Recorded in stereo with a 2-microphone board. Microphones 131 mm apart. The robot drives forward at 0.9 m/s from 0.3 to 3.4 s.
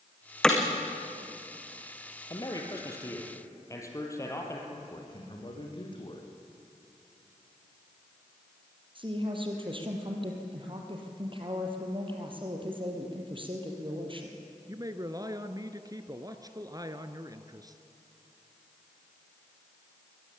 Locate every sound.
0.4 s hammering: 5° left (ahead or behind), 3.5 m
2.3 s a man speaking: 30° left (ahead or behind), 3 m; by 4.6 s 20° left (ahead or behind), 4 m
4.7 s a man speaking: 40° left (ahead or behind), 5 m
8.9 s a woman speaking: 40° right (ahead or behind), 3 m
14.7 s a man speaking: 30° right (ahead or behind), 1.2 m